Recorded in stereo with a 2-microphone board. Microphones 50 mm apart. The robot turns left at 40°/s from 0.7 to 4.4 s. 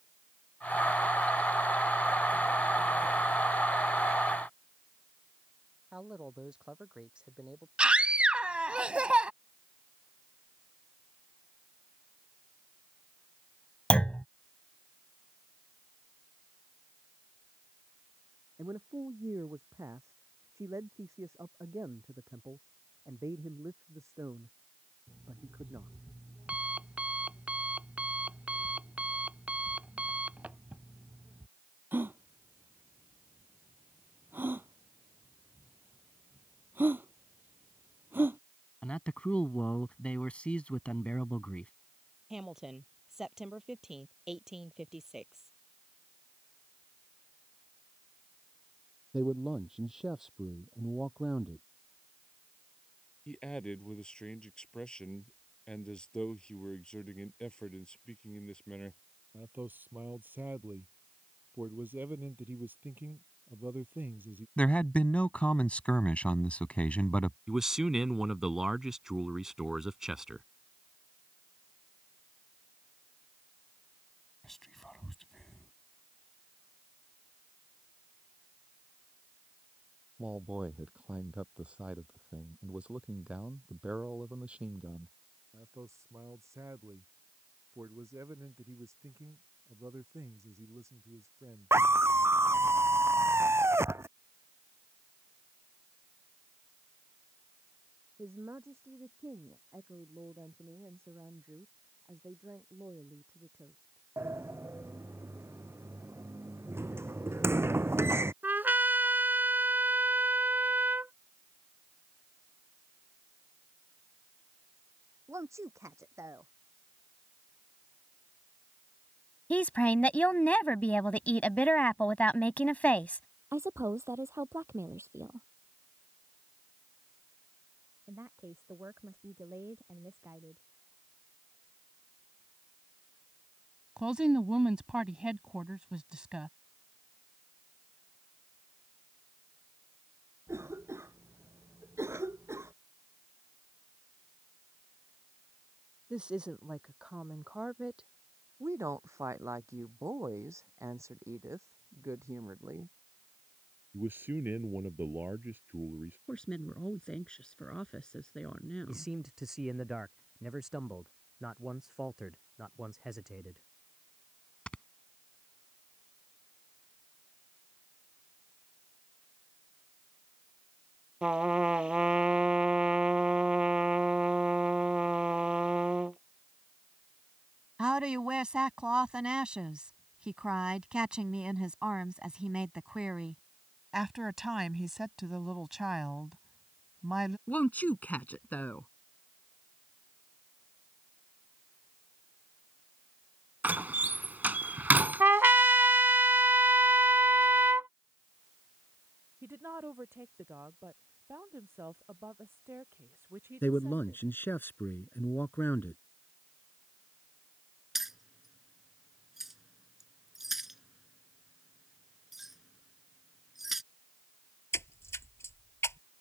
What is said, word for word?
How little those clever Greeks had been able to... And when a full year was past, she led Theseus up again to the temple, and bade him lift the stone, but he could not. And at the cruel woe, they were seized with unbearable grief. Hamilton, September fifteenth, eighteen fifty-six. They would lunch in Shaftesbury and walk round it. He added with a strange expression, and as though he were exerting an effort in speaking in this manner, Athos smiled sadly, for it was evident that he was thinking of other things as he... There had been no common skirmish on this occasion, but a... He was soon in one of the largest jewelry stores of Chester. History follows the view. Small boy had climbed up the side of the thing and was looking down the barrel of a machine gun. Athos smiled sadly, for it was evident that he was thinking of other things as he listened to his friend. His Majesty the King, echoed Lord Antony and Sir Andrew, as they drank loyally to the toast. Won't you catch it, though? He's praying that you'll never be able to eat a bitter apple without making a face. I suppose that is how blackmailers feel. In that case, the work must be delayed and misguided. Closing the Woman's Party headquarters was discussed. This isn't like a common carpet. We don't fight like you boys, answered Edith, good-humoredly. He was soon in one of the largest jewelry... Horsemen were always anxious for office, as they are now. He seemed to see in the dark, never stumbled, not once faltered, not once hesitated. How do you wear sackcloth and ashes? He cried, catching me in his arms as he made the query. After a time he said to the little child, My li- Won't you catch it, though? He did not overtake the dog, but found himself above a staircase, which he They descended. Would lunch in Shaftesbury and walk round it.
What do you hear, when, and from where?
5.9 s a man speaking: 20° right (ahead or behind)
7.8 s a scream: 25° right (ahead or behind)
13.9 s a clunk: 25° left (ahead or behind)
18.6 s a man speaking: 85° right
25.1 s an alarm clock: 25° right (ahead or behind)
31.9 s a gasp: 45° right (ahead or behind)
38.8 s a man speaking: 25° left (ahead or behind)
42.3 s a woman speaking: 10° right (ahead or behind)
49.1 s a man speaking: 10° right (ahead or behind)
53.3 s a man speaking: 20° left (ahead or behind)
59.3 s a man speaking: 40° right (ahead or behind)
64.6 s a man speaking: 25° left (ahead or behind)
67.5 s a man speaking: 10° right (ahead or behind)
74.4 s whispering: 5° left (ahead or behind)
80.2 s a man speaking: 25° right (ahead or behind)
85.5 s a man speaking: 80° right
91.7 s a scream: 60° right (ahead or behind)
98.2 s a woman speaking: 60° right (ahead or behind)
104.2 s a sliding door: 55° right (ahead or behind)
108.4 s a trumpet: 40° right (ahead or behind)
115.3 s a woman speaking: 75° right (ahead or behind)
119.5 s a woman speaking: 30° left (ahead or behind)
123.5 s a woman speaking: 65° right (ahead or behind)
128.1 s a woman speaking: 60° right (ahead or behind)
134.0 s a woman speaking: 20° right (ahead or behind)
140.5 s a cough: 65° right (ahead or behind)
146.1 s a woman speaking: 20° right (ahead or behind)
148.6 s a woman speaking: 80° right
153.9 s a man speaking: 45° right (ahead or behind)
156.3 s a woman speaking: 20° left (ahead or behind)
158.9 s a man speaking: 10° right (ahead or behind)
164.7 s snoring: 25° left (ahead or behind)
171.2 s a trumpet: 20° right (ahead or behind)
177.8 s a woman speaking: 20° right (ahead or behind)
183.9 s a woman speaking: 5° right (ahead or behind)
187.5 s a woman speaking: 35° left (ahead or behind)
193.6 s a door slam: 40° right (ahead or behind)
195.2 s a trumpet: 50° right (ahead or behind)
199.4 s a woman speaking: 50° right (ahead or behind)
203.6 s a man speaking: 45° left (ahead or behind)
207.9 s keys jangling: 5° right (ahead or behind)
214.7 s a splash: 60° left (ahead or behind)